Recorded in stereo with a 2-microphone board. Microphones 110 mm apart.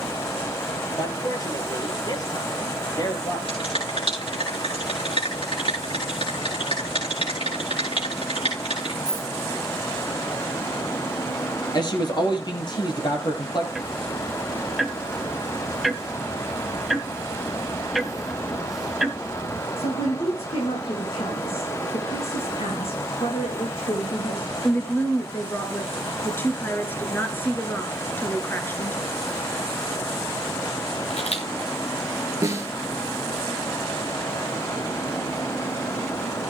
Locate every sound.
0.9 s a man speaking: 35° left (ahead or behind), 2.5 m
3.5 s a finger snap: 55° left (ahead or behind), 8 m
9.1 s a dropped coin: 80° left, 3 m
11.7 s a man speaking: 40° left (ahead or behind), 2.5 m
13.8 s ticking: centre (ahead or behind), 0.7 m
19.8 s a woman speaking: 60° left (ahead or behind), 5.5 m
24.6 s a woman speaking: 20° left (ahead or behind), 1.5 m
31.1 s a camera shutter: 70° left (ahead or behind), 3 m
32.4 s a snare drum: 30° right (ahead or behind), 1.9 m